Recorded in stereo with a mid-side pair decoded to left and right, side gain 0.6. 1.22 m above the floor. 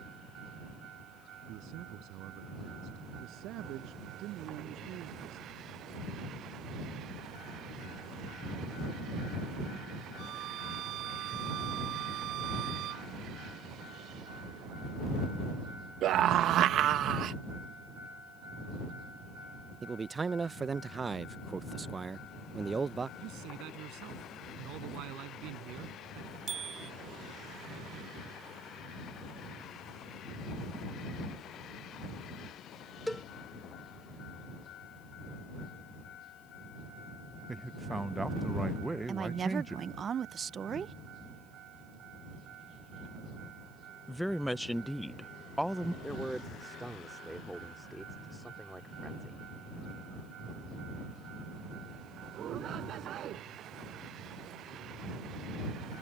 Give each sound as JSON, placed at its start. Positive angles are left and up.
{"t": 1.5, "sound": "a man speaking", "azimuth_deg": -65}
{"t": 3.2, "sound": "a man speaking", "azimuth_deg": -60}
{"t": 10.2, "sound": "a violin", "azimuth_deg": -60}
{"t": 16.0, "sound": "a scream", "azimuth_deg": -55}
{"t": 19.8, "sound": "a man speaking", "azimuth_deg": -25}
{"t": 23.2, "sound": "a man speaking", "azimuth_deg": -65}
{"t": 26.5, "sound": "a bicycle bell", "azimuth_deg": -45}
{"t": 33.1, "sound": "a cowbell", "azimuth_deg": 5}
{"t": 37.5, "sound": "a man speaking", "azimuth_deg": -15}
{"t": 39.1, "sound": "a woman speaking", "azimuth_deg": -35}
{"t": 44.1, "sound": "a woman speaking", "azimuth_deg": 0}
{"t": 46.0, "sound": "a man speaking", "azimuth_deg": -5}
{"t": 52.3, "sound": "a shout", "azimuth_deg": -50}